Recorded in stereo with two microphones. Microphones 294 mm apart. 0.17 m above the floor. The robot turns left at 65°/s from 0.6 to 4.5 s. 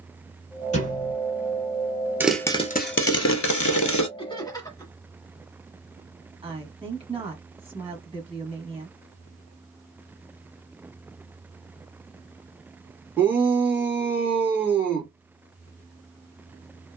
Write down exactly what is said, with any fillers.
I think not, smiled the Bibliomaniac. Ooh!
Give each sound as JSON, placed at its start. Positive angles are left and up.
{"t": 0.7, "sound": "a thud", "side_deg": 55, "distance_m": 1.2}
{"t": 2.2, "sound": "a pop", "azimuth_deg": -175, "distance_m": 0.5}
{"t": 4.2, "sound": "laughter", "side_deg": 15, "distance_m": 1.1}
{"t": 6.4, "sound": "a woman speaking", "side_deg": -20, "distance_m": 1.0}
{"t": 13.2, "sound": "a shout", "side_deg": -5, "distance_m": 1.7}